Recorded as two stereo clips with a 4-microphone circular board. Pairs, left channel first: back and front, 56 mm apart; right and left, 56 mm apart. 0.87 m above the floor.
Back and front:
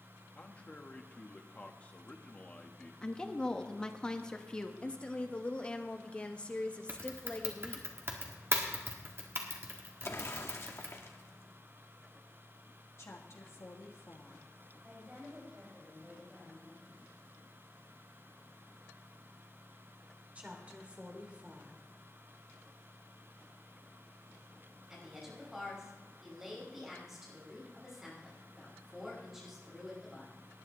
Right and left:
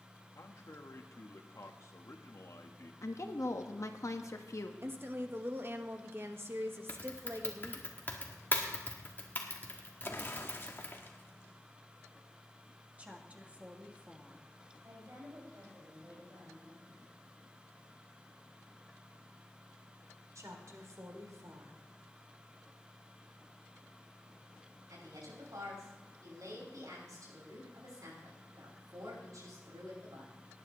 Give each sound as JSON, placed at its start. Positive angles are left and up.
{"t": 0.3, "sound": "a man speaking", "azimuth_deg": -115, "distance_m": 1.3}
{"t": 3.0, "sound": "a woman speaking", "azimuth_deg": -105, "distance_m": 1.1}
{"t": 4.8, "sound": "a woman speaking", "azimuth_deg": 115, "distance_m": 1.2}
{"t": 6.9, "sound": "typing on a keyboard", "azimuth_deg": -40, "distance_m": 1.6}
{"t": 10.0, "sound": "an explosion", "azimuth_deg": -145, "distance_m": 1.3}
{"t": 13.0, "sound": "a woman speaking", "azimuth_deg": 150, "distance_m": 1.7}
{"t": 14.8, "sound": "a woman speaking", "azimuth_deg": 60, "distance_m": 5.0}
{"t": 20.4, "sound": "a woman speaking", "azimuth_deg": 65, "distance_m": 2.0}
{"t": 24.9, "sound": "a woman speaking", "azimuth_deg": 85, "distance_m": 6.0}